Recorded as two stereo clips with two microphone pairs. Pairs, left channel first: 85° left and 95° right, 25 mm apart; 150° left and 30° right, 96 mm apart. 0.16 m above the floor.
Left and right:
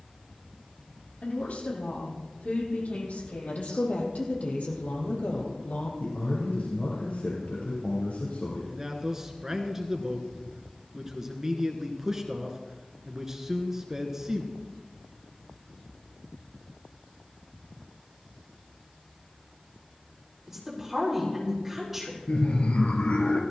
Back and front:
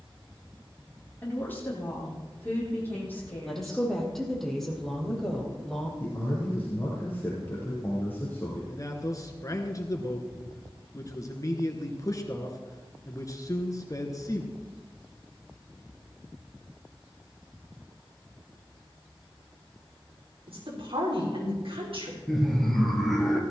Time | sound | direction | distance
1.2 | a woman speaking | 80° left | 7.5 m
3.5 | a woman speaking | 65° left | 4.5 m
6.0 | a man speaking | 80° left | 4.5 m
8.7 | a man speaking | 165° right | 2 m
20.5 | a woman speaking | 15° right | 6.5 m
22.3 | laughter | 60° left | 3.5 m